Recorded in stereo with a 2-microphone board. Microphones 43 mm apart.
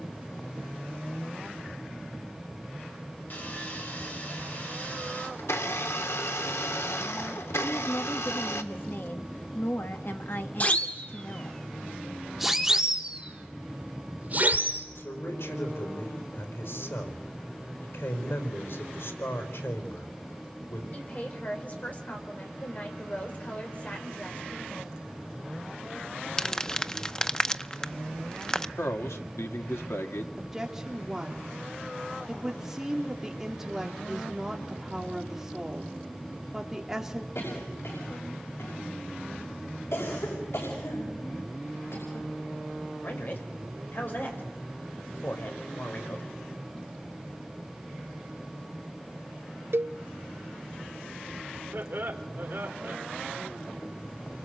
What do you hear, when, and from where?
3.3 s sawing: 45° left (ahead or behind), 5 m
5.4 s a blender: 85° left, 2 m
7.6 s a woman speaking: 55° left (ahead or behind), 2 m
10.6 s a siren: 35° left (ahead or behind), 2 m; by 14.8 s 45° right (ahead or behind), 3 m
14.9 s a man speaking: 70° left (ahead or behind), 4.5 m
20.9 s a woman speaking: 35° left (ahead or behind), 4 m
26.4 s crumpling: 15° left (ahead or behind), 0.7 m
28.8 s a man speaking: 80° left, 2 m
30.4 s a woman speaking: 10° right (ahead or behind), 3 m
37.4 s a cough: 80° left, 5.5 m
43.0 s a man speaking: 50° left (ahead or behind), 6 m
49.7 s a cowbell: 65° right (ahead or behind), 0.5 m
51.7 s laughter: 50° right (ahead or behind), 3.5 m